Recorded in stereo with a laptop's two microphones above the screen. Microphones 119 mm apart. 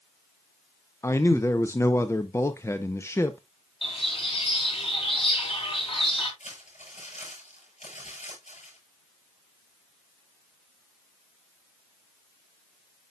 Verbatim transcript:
I knew there was no other bulkhead in the ship,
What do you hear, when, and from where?
1.0 s a man speaking: 25° left (ahead or behind), 0.6 m
3.8 s a bird: 50° left (ahead or behind), 2.5 m
6.4 s crumpling: 80° left, 6.5 m